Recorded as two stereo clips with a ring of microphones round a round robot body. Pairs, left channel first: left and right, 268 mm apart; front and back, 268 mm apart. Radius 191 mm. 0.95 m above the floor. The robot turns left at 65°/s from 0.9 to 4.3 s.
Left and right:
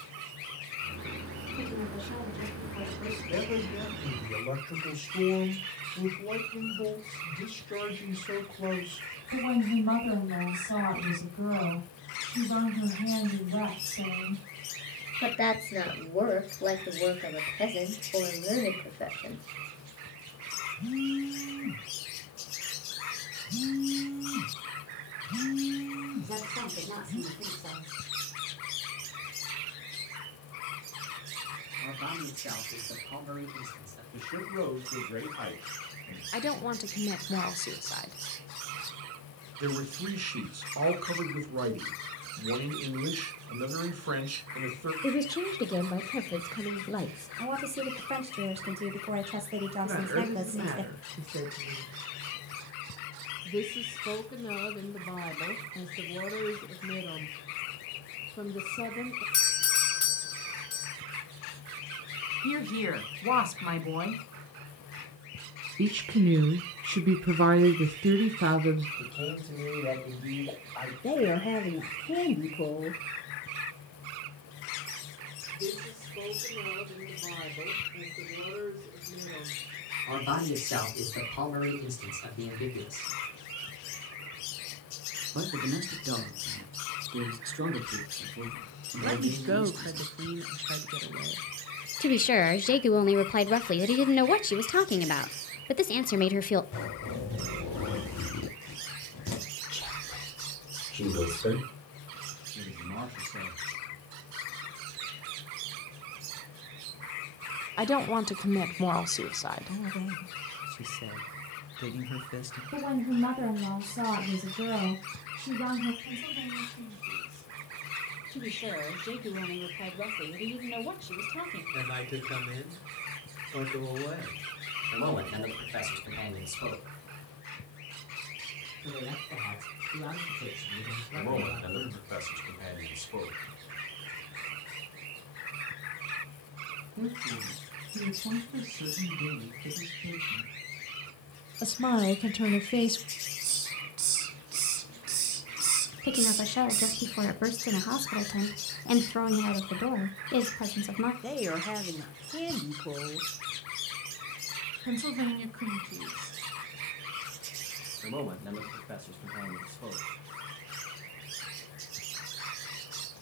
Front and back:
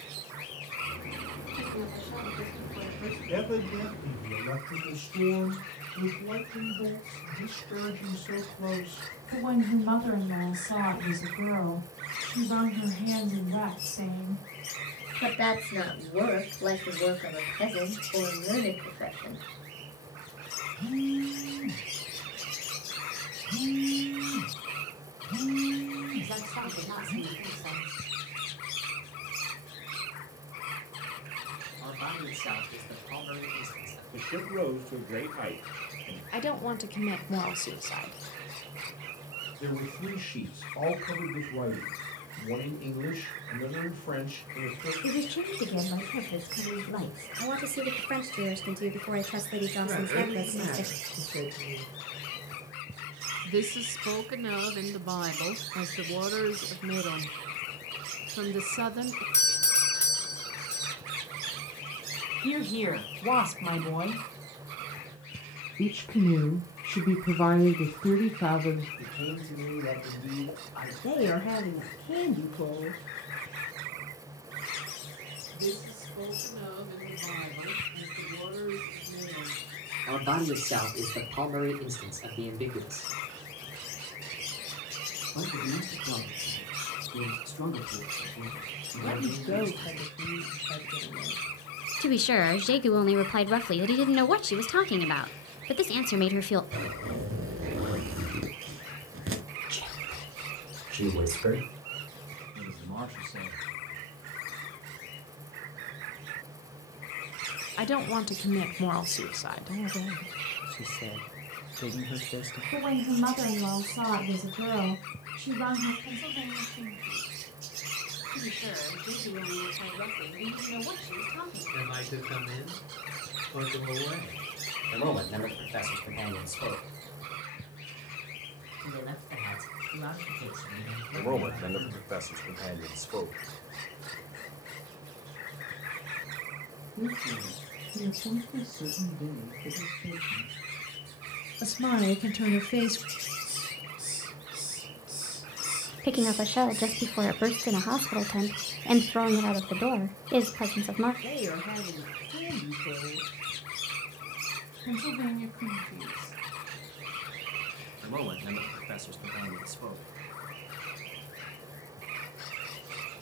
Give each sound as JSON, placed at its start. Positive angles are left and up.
{"t": 1.6, "sound": "a woman speaking", "azimuth_deg": -20, "distance_m": 4.0}
{"t": 3.3, "sound": "a man speaking", "azimuth_deg": 95, "distance_m": 3.0}
{"t": 9.3, "sound": "a woman speaking", "azimuth_deg": -135, "distance_m": 3.5}
{"t": 15.2, "sound": "a woman speaking", "azimuth_deg": 35, "distance_m": 2.5}
{"t": 20.8, "sound": "a phone buzzing", "azimuth_deg": 95, "distance_m": 3.0}
{"t": 26.2, "sound": "a woman speaking", "azimuth_deg": -165, "distance_m": 3.0}
{"t": 31.8, "sound": "a man speaking", "azimuth_deg": -150, "distance_m": 2.0}
{"t": 34.1, "sound": "a man speaking", "azimuth_deg": 125, "distance_m": 1.8}
{"t": 36.3, "sound": "a woman speaking", "azimuth_deg": 50, "distance_m": 0.7}
{"t": 39.6, "sound": "a man speaking", "azimuth_deg": -65, "distance_m": 1.4}
{"t": 45.0, "sound": "a woman speaking", "azimuth_deg": 10, "distance_m": 1.2}
{"t": 47.4, "sound": "a woman speaking", "azimuth_deg": -145, "distance_m": 0.8}
{"t": 49.8, "sound": "a woman speaking", "azimuth_deg": -130, "distance_m": 0.7}
{"t": 53.5, "sound": "a woman speaking", "azimuth_deg": 165, "distance_m": 0.6}
{"t": 59.3, "sound": "a doorbell", "azimuth_deg": 65, "distance_m": 4.0}
{"t": 62.4, "sound": "a woman speaking", "azimuth_deg": 70, "distance_m": 1.8}
{"t": 65.8, "sound": "a woman speaking", "azimuth_deg": -75, "distance_m": 0.7}
{"t": 69.0, "sound": "a man speaking", "azimuth_deg": 15, "distance_m": 4.0}
{"t": 71.0, "sound": "a woman speaking", "azimuth_deg": 30, "distance_m": 1.0}
{"t": 75.5, "sound": "a woman speaking", "azimuth_deg": -170, "distance_m": 3.0}
{"t": 80.1, "sound": "a man speaking", "azimuth_deg": 115, "distance_m": 2.5}
{"t": 85.3, "sound": "a man speaking", "azimuth_deg": -45, "distance_m": 1.1}
{"t": 89.0, "sound": "a woman speaking", "azimuth_deg": -65, "distance_m": 0.8}
{"t": 92.0, "sound": "a woman speaking", "azimuth_deg": 30, "distance_m": 0.7}
{"t": 96.7, "sound": "a zipper", "azimuth_deg": 135, "distance_m": 1.4}
{"t": 99.7, "sound": "a man speaking", "azimuth_deg": 165, "distance_m": 3.5}
{"t": 102.5, "sound": "a man speaking", "azimuth_deg": -140, "distance_m": 1.5}
{"t": 107.8, "sound": "a woman speaking", "azimuth_deg": 15, "distance_m": 0.6}
{"t": 109.7, "sound": "a man speaking", "azimuth_deg": 70, "distance_m": 1.0}
{"t": 112.7, "sound": "a woman speaking", "azimuth_deg": -150, "distance_m": 0.9}
{"t": 116.0, "sound": "a woman speaking", "azimuth_deg": 95, "distance_m": 3.0}
{"t": 118.3, "sound": "a woman speaking", "azimuth_deg": 20, "distance_m": 2.0}
{"t": 121.7, "sound": "a man speaking", "azimuth_deg": 45, "distance_m": 3.5}
{"t": 124.9, "sound": "a man speaking", "azimuth_deg": 55, "distance_m": 5.0}
{"t": 128.8, "sound": "a man speaking", "azimuth_deg": 175, "distance_m": 2.5}
{"t": 131.1, "sound": "a man speaking", "azimuth_deg": 100, "distance_m": 2.5}
{"t": 137.0, "sound": "a woman speaking", "azimuth_deg": -100, "distance_m": 1.2}
{"t": 141.6, "sound": "a woman speaking", "azimuth_deg": 30, "distance_m": 0.9}
{"t": 143.1, "sound": "a hiss", "azimuth_deg": -95, "distance_m": 0.9}
{"t": 146.0, "sound": "a woman speaking", "azimuth_deg": 95, "distance_m": 0.8}
{"t": 151.2, "sound": "a woman speaking", "azimuth_deg": 0, "distance_m": 0.8}
{"t": 154.8, "sound": "a woman speaking", "azimuth_deg": -55, "distance_m": 1.0}
{"t": 158.0, "sound": "a man speaking", "azimuth_deg": -175, "distance_m": 1.0}